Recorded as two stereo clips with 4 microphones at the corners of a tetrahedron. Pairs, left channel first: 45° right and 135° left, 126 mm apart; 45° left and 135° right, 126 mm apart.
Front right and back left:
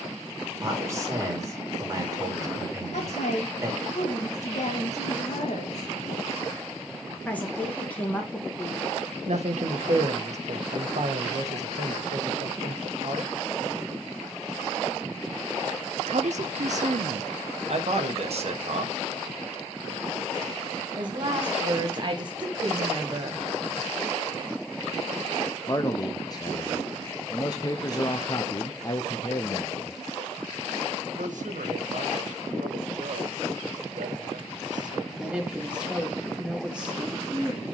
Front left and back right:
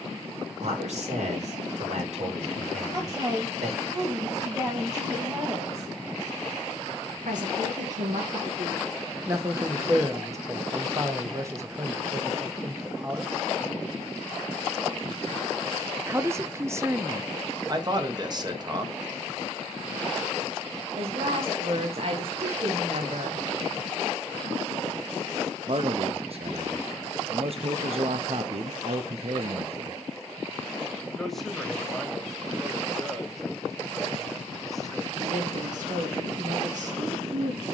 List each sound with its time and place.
0.6 s a man speaking: 160° right, 3 m
2.9 s a woman speaking: 65° right, 2 m
7.2 s a woman speaking: 120° right, 2 m
9.3 s a man speaking: 160° left, 1.2 m
16.1 s a man speaking: 160° left, 0.7 m
17.7 s a man speaking: 170° left, 1.4 m
21.0 s a woman speaking: 170° right, 1.2 m
25.7 s a man speaking: 100° right, 0.6 m
31.1 s a man speaking: 135° left, 1.5 m
35.2 s a woman speaking: 140° right, 2.5 m